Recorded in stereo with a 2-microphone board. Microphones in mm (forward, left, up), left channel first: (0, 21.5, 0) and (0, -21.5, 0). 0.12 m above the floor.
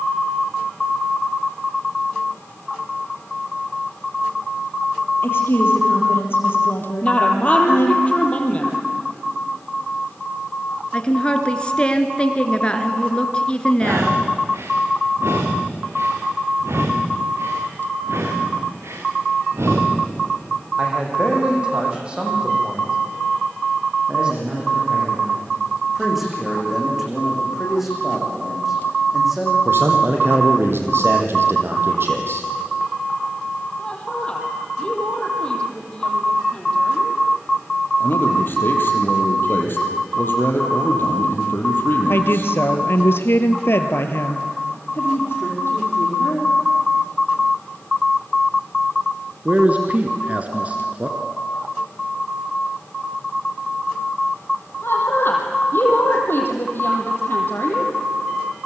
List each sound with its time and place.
5.2 s a woman speaking: 60° left (ahead or behind), 4 m
7.0 s a woman speaking: 30° left (ahead or behind), 4.5 m
10.9 s a woman speaking: 20° left (ahead or behind), 1.9 m
13.8 s breathing: 85° right, 3.5 m
20.8 s a man speaking: 25° right (ahead or behind), 6.5 m
24.1 s a man speaking: 20° right (ahead or behind), 7 m
25.8 s a man speaking: 5° right (ahead or behind), 7 m
29.6 s a man speaking: 60° right (ahead or behind), 4 m
33.8 s a woman speaking: 25° left (ahead or behind), 4.5 m
38.0 s a man speaking: 50° left (ahead or behind), 4 m
42.1 s a woman speaking: 65° left (ahead or behind), 2 m
44.9 s a woman speaking: 65° left (ahead or behind), 5.5 m
49.5 s a man speaking: 35° right (ahead or behind), 1.7 m
54.8 s a woman speaking: 60° left (ahead or behind), 4 m